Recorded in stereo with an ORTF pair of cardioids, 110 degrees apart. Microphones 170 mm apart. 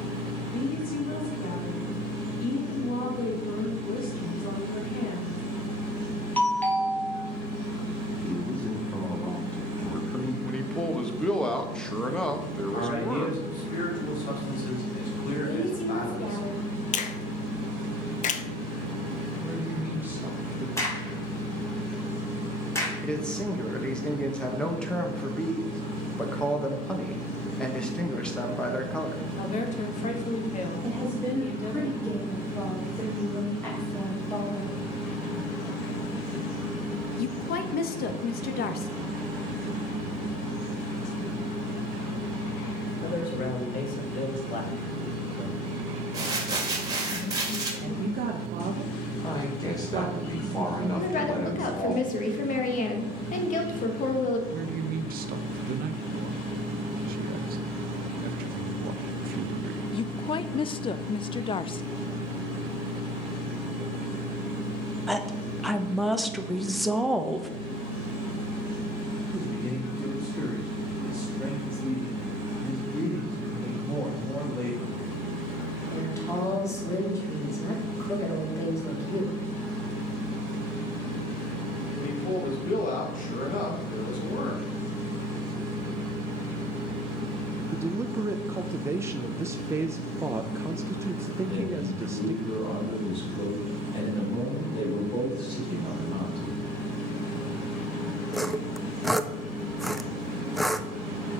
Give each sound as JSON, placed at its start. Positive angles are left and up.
{"t": 0.5, "sound": "a woman speaking", "azimuth_deg": 60, "distance_m": 2.0}
{"t": 6.4, "sound": "a doorbell", "azimuth_deg": 10, "distance_m": 2.5}
{"t": 8.2, "sound": "a man speaking", "azimuth_deg": 10, "distance_m": 2.0}
{"t": 10.4, "sound": "a man speaking", "azimuth_deg": 5, "distance_m": 1.4}
{"t": 12.7, "sound": "a man speaking", "azimuth_deg": 55, "distance_m": 3.5}
{"t": 15.4, "sound": "a woman speaking", "azimuth_deg": 55, "distance_m": 5.0}
{"t": 16.9, "sound": "a finger snap", "azimuth_deg": 50, "distance_m": 0.8}
{"t": 19.4, "sound": "a man speaking", "azimuth_deg": -10, "distance_m": 1.7}
{"t": 20.8, "sound": "a crack", "azimuth_deg": 15, "distance_m": 3.0}
{"t": 23.0, "sound": "a man speaking", "azimuth_deg": 5, "distance_m": 1.3}
{"t": 29.4, "sound": "a woman speaking", "azimuth_deg": 45, "distance_m": 2.0}
{"t": 30.8, "sound": "a woman speaking", "azimuth_deg": 10, "distance_m": 3.0}
{"t": 37.2, "sound": "a woman speaking", "azimuth_deg": 65, "distance_m": 1.1}
{"t": 43.0, "sound": "a man speaking", "azimuth_deg": 65, "distance_m": 2.5}
{"t": 46.1, "sound": "crumpling", "azimuth_deg": -20, "distance_m": 2.5}
{"t": 47.8, "sound": "a woman speaking", "azimuth_deg": -60, "distance_m": 1.1}
{"t": 49.2, "sound": "a man speaking", "azimuth_deg": 20, "distance_m": 3.5}
{"t": 50.9, "sound": "a woman speaking", "azimuth_deg": 50, "distance_m": 1.9}
{"t": 54.5, "sound": "a man speaking", "azimuth_deg": -60, "distance_m": 0.8}
{"t": 59.9, "sound": "a woman speaking", "azimuth_deg": 30, "distance_m": 0.5}
{"t": 65.1, "sound": "a woman speaking", "azimuth_deg": 0, "distance_m": 1.0}
{"t": 69.3, "sound": "a man speaking", "azimuth_deg": 10, "distance_m": 2.0}
{"t": 75.9, "sound": "a woman speaking", "azimuth_deg": 15, "distance_m": 3.5}
{"t": 82.0, "sound": "a man speaking", "azimuth_deg": 55, "distance_m": 2.0}
{"t": 87.7, "sound": "a man speaking", "azimuth_deg": -15, "distance_m": 0.6}
{"t": 91.4, "sound": "a man speaking", "azimuth_deg": 35, "distance_m": 4.5}
{"t": 98.3, "sound": "sawing", "azimuth_deg": 0, "distance_m": 0.5}